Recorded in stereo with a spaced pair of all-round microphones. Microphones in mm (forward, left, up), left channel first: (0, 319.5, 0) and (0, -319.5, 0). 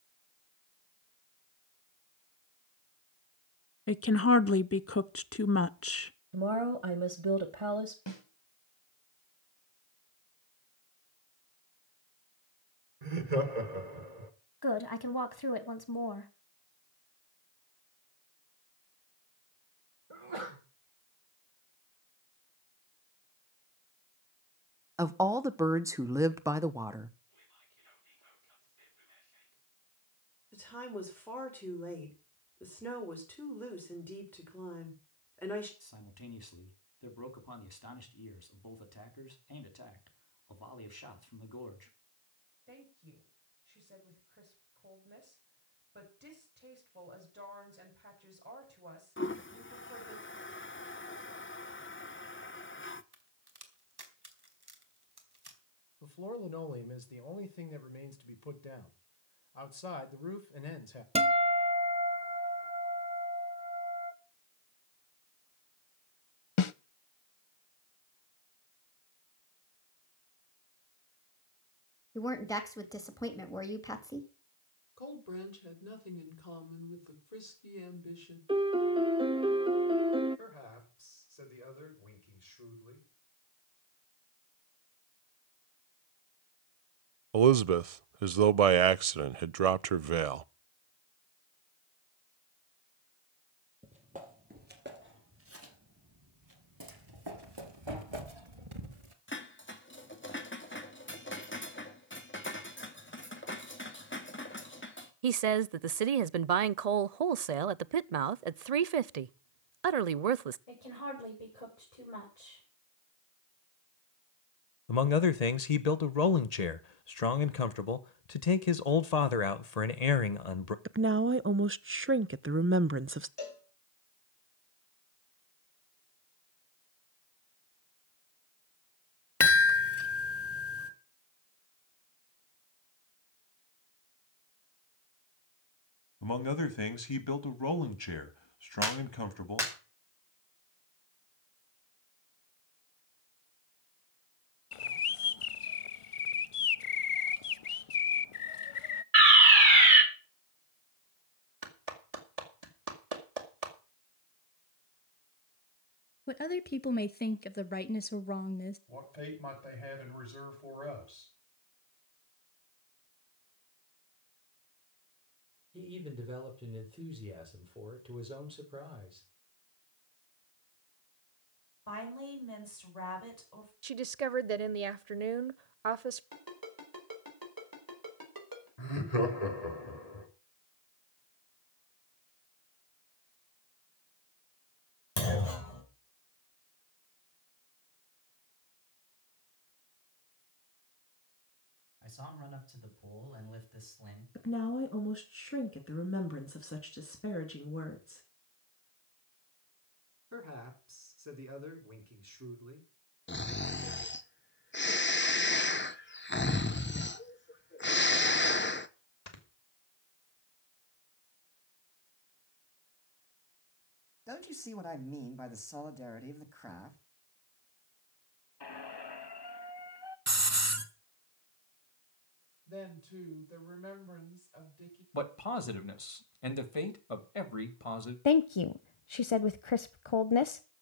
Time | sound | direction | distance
3.9 | a woman speaking | 25° left (ahead or behind) | 0.6 m
6.3 | a woman speaking | 50° right (ahead or behind) | 1.4 m
8.1 | a snare drum | 40° left (ahead or behind) | 3.5 m
13.0 | laughter | 85° right | 1.9 m
14.6 | a woman speaking | 35° left (ahead or behind) | 1.8 m
20.1 | a sneeze | 50° right (ahead or behind) | 1.9 m
25.0 | a woman speaking | 5° right (ahead or behind) | 1.1 m
27.3 | whispering | 50° right (ahead or behind) | 4 m
30.5 | a woman speaking | 5° left (ahead or behind) | 6.5 m
35.8 | a man speaking | 35° left (ahead or behind) | 3 m
42.7 | a woman speaking | 15° right (ahead or behind) | 7.5 m
49.2 | a toilet flushing | 20° left (ahead or behind) | 0.7 m
53.1 | a crack | 35° right (ahead or behind) | 2.5 m
56.0 | a man speaking | 80° left | 1.9 m
61.1 | a guitar | 10° right (ahead or behind) | 0.9 m
66.6 | a snare drum | 50° left (ahead or behind) | 0.6 m
72.2 | a woman speaking | 5° left (ahead or behind) | 2.5 m
75.0 | a woman speaking | 85° left | 4 m
78.5 | a piano | 10° right (ahead or behind) | 0.6 m
80.4 | a man speaking | 75° left (ahead or behind) | 7.5 m
87.3 | a man speaking | 65° right (ahead or behind) | 0.6 m
93.8 | footsteps | 10° right (ahead or behind) | 3 m
99.3 | dishes clattering | 20° left (ahead or behind) | 2 m
105.2 | a woman speaking | 70° right (ahead or behind) | 0.6 m
110.7 | a woman speaking | 65° left (ahead or behind) | 6 m
114.9 | a man speaking | 80° left | 1.1 m
120.8 | a woman speaking | 20° right (ahead or behind) | 0.5 m
123.4 | a cowbell | 40° left (ahead or behind) | 4 m
129.4 | a chime | 20° left (ahead or behind) | 1.6 m
136.2 | a man speaking | 40° left (ahead or behind) | 1.8 m
138.8 | a clap | 5° right (ahead or behind) | 5 m
144.7 | a bird | 55° left (ahead or behind) | 0.5 m
149.1 | a fire alarm | 65° right (ahead or behind) | 2.5 m
151.6 | a clap | 70° right (ahead or behind) | 2 m
156.3 | a woman speaking | 15° left (ahead or behind) | 1.1 m
158.9 | a man speaking | 80° left | 8 m
165.7 | a man speaking | 10° right (ahead or behind) | 5.5 m
171.9 | a woman speaking | 90° left | 6.5 m
173.8 | a woman speaking | 75° right (ahead or behind) | 0.8 m
176.3 | a ringtone | 30° right (ahead or behind) | 4.5 m
178.8 | laughter | 75° left (ahead or behind) | 3.5 m
185.2 | a clunk | 80° left | 4 m
192.0 | a man speaking | 35° right (ahead or behind) | 6.5 m
194.3 | a woman speaking | 20° left (ahead or behind) | 2.5 m
200.3 | a man speaking | 25° right (ahead or behind) | 5 m
203.3 | snoring | 20° left (ahead or behind) | 0.7 m
209.3 | snoring | 80° left | 2.5 m
214.3 | a man speaking | 5° left (ahead or behind) | 2.5 m
218.6 | a squeak | 40° left (ahead or behind) | 0.9 m
220.3 | a hiss | 25° right (ahead or behind) | 1.6 m
222.7 | a woman speaking | 75° left (ahead or behind) | 6.5 m
225.1 | a man speaking | 55° left (ahead or behind) | 1.8 m
228.2 | a woman speaking | 50° left (ahead or behind) | 0.7 m